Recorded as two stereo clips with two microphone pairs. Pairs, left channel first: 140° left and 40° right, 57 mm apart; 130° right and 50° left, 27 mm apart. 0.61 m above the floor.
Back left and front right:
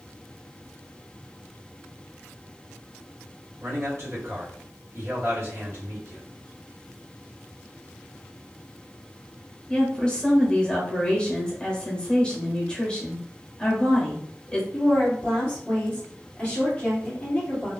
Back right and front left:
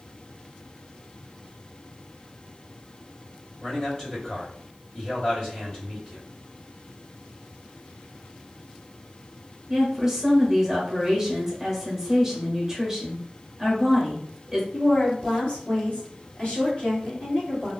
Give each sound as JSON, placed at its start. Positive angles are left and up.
{"t": 3.6, "sound": "a man speaking", "azimuth_deg": -75, "distance_m": 1.7}
{"t": 9.7, "sound": "a woman speaking", "azimuth_deg": 105, "distance_m": 0.9}
{"t": 14.7, "sound": "a woman speaking", "azimuth_deg": -160, "distance_m": 1.8}